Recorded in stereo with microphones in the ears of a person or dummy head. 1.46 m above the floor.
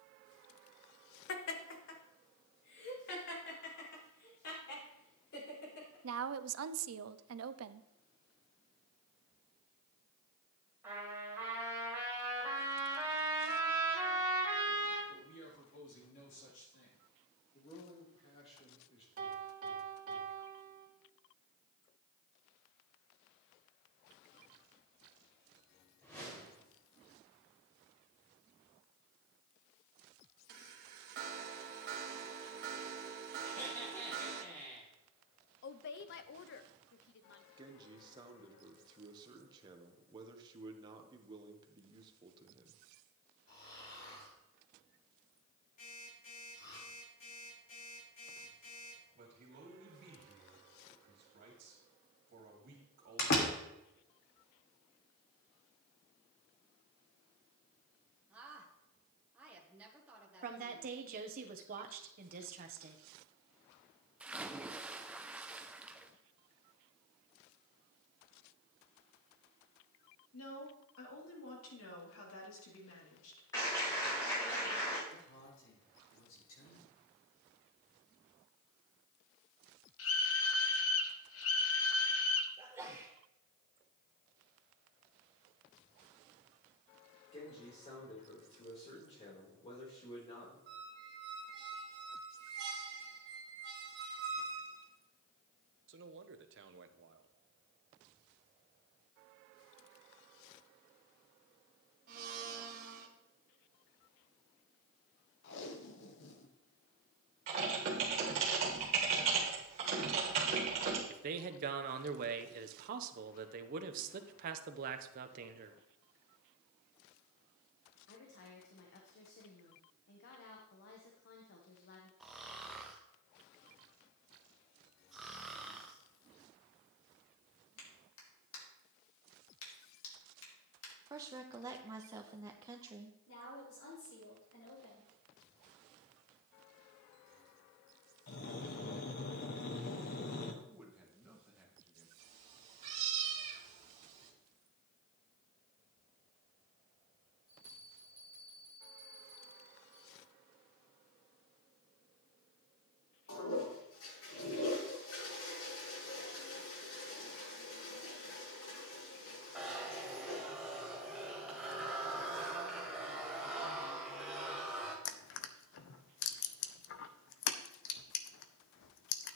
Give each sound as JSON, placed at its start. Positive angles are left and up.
{"t": 1.3, "sound": "laughter", "side_deg": 65, "distance_m": 1.4}
{"t": 6.0, "sound": "a woman speaking", "side_deg": -85, "distance_m": 0.6}
{"t": 10.8, "sound": "a trumpet", "side_deg": -10, "distance_m": 3.5}
{"t": 15.1, "sound": "a man speaking", "side_deg": 65, "distance_m": 3.5}
{"t": 17.5, "sound": "a man speaking", "side_deg": 30, "distance_m": 2.5}
{"t": 19.2, "sound": "a piano", "side_deg": -55, "distance_m": 2.0}
{"t": 26.0, "sound": "a whoosh", "side_deg": 15, "distance_m": 2.5}
{"t": 30.5, "sound": "a chime", "side_deg": -55, "distance_m": 1.5}
{"t": 33.4, "sound": "laughter", "side_deg": 15, "distance_m": 4.5}
{"t": 35.6, "sound": "a woman speaking", "side_deg": 60, "distance_m": 0.7}
{"t": 37.6, "sound": "a man speaking", "side_deg": -25, "distance_m": 1.2}
{"t": 43.5, "sound": "snoring", "side_deg": 60, "distance_m": 6.0}
{"t": 45.8, "sound": "an alarm clock", "side_deg": 45, "distance_m": 5.5}
{"t": 49.1, "sound": "a man speaking", "side_deg": -55, "distance_m": 2.5}
{"t": 53.2, "sound": "a door slam", "side_deg": 55, "distance_m": 1.9}
{"t": 58.3, "sound": "a woman speaking", "side_deg": -10, "distance_m": 1.3}
{"t": 60.4, "sound": "a woman speaking", "side_deg": -45, "distance_m": 1.1}
{"t": 64.2, "sound": "a splash", "side_deg": -5, "distance_m": 0.6}
{"t": 70.3, "sound": "a woman speaking", "side_deg": 80, "distance_m": 3.0}
{"t": 73.5, "sound": "a clap", "side_deg": 15, "distance_m": 4.0}
{"t": 75.1, "sound": "a woman speaking", "side_deg": 75, "distance_m": 4.5}
{"t": 80.0, "sound": "a scream", "side_deg": 75, "distance_m": 1.3}
{"t": 82.6, "sound": "a sneeze", "side_deg": -15, "distance_m": 6.0}
{"t": 87.3, "sound": "a man speaking", "side_deg": 30, "distance_m": 4.0}
{"t": 90.7, "sound": "a squeak", "side_deg": -50, "distance_m": 2.5}
{"t": 95.9, "sound": "a man speaking", "side_deg": -65, "distance_m": 0.9}
{"t": 102.1, "sound": "a blender", "side_deg": -50, "distance_m": 1.6}
{"t": 105.4, "sound": "tape being pulled", "side_deg": 65, "distance_m": 1.1}
{"t": 107.5, "sound": "typing on a keyboard", "side_deg": -40, "distance_m": 1.7}
{"t": 111.1, "sound": "a man speaking", "side_deg": -50, "distance_m": 0.9}
{"t": 118.1, "sound": "a woman speaking", "side_deg": 60, "distance_m": 1.2}
{"t": 122.2, "sound": "snoring", "side_deg": 0, "distance_m": 0.7}
{"t": 127.8, "sound": "a clap", "side_deg": 80, "distance_m": 2.5}
{"t": 131.1, "sound": "a woman speaking", "side_deg": -20, "distance_m": 0.9}
{"t": 133.3, "sound": "a woman speaking", "side_deg": 65, "distance_m": 5.0}
{"t": 138.3, "sound": "breathing", "side_deg": 55, "distance_m": 1.3}
{"t": 140.6, "sound": "a man speaking", "side_deg": -5, "distance_m": 2.0}
{"t": 142.2, "sound": "a cat meowing", "side_deg": -40, "distance_m": 2.5}
{"t": 147.5, "sound": "a bell", "side_deg": 25, "distance_m": 3.5}
{"t": 153.3, "sound": "a toilet flushing", "side_deg": 80, "distance_m": 4.5}
{"t": 159.6, "sound": "a zipper", "side_deg": -5, "distance_m": 2.0}
{"t": 165.1, "sound": "crushing", "side_deg": 70, "distance_m": 0.7}